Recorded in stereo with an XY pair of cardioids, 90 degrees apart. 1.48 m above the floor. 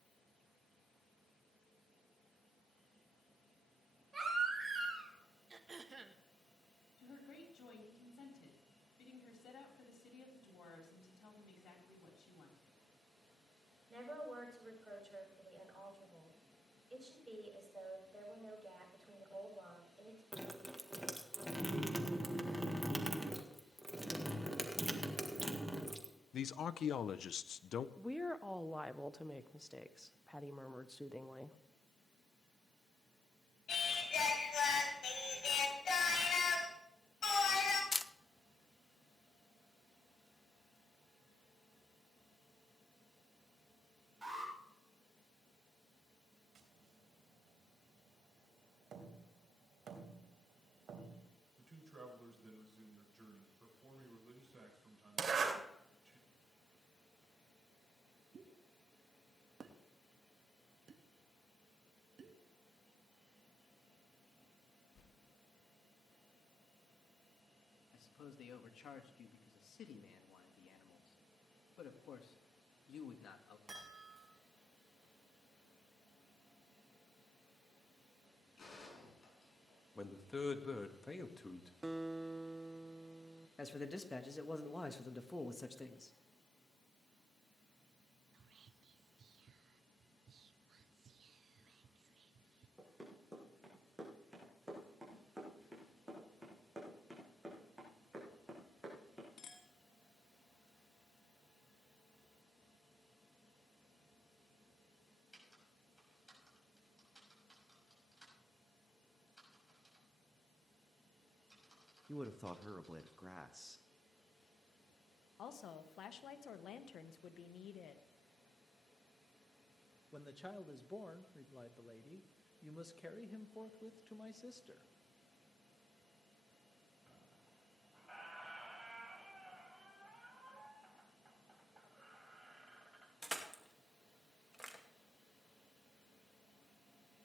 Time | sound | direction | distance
4.1 | a baby crying | 30° right | 4.5 m
5.5 | throat clearing | 35° right | 1.2 m
7.0 | a woman speaking | 65° left | 4.5 m
13.9 | a woman speaking | 15° right | 9 m
20.3 | dripping | 10° right | 1.8 m
26.3 | a man speaking | 60° left | 0.7 m
28.0 | a woman speaking | straight ahead | 0.9 m
33.7 | singing | 55° left | 3.5 m
37.9 | a camera shutter | 20° left | 0.5 m
44.2 | an alarm | 20° right | 7.5 m
46.5 | tapping | 65° right | 3 m
51.6 | a man speaking | 30° right | 6.5 m
55.2 | a zipper | 55° right | 3 m
58.3 | a pop | 55° right | 1.8 m
65.0 | a whoosh | 45° left | 1.9 m
67.9 | a man speaking | 65° left | 1.8 m
73.7 | a chime | 15° right | 5.5 m
78.6 | a gunshot | 40° left | 8.5 m
80.0 | a man speaking | 20° left | 1.7 m
81.8 | a guitar | 15° right | 0.5 m
83.6 | a man speaking | 15° left | 1.4 m
88.3 | whispering | 60° right | 0.6 m
92.8 | running footsteps | 15° right | 5.5 m
99.4 | a clink | 60° left | 2 m
105.3 | typing on a keyboard | 10° right | 6 m
112.1 | a man speaking | 5° right | 0.8 m
115.4 | a woman speaking | 70° left | 1.3 m
120.1 | a man speaking | 10° left | 1.4 m
127.1 | a squeak | 15° right | 3.5 m
133.2 | crushing | 10° right | 2.5 m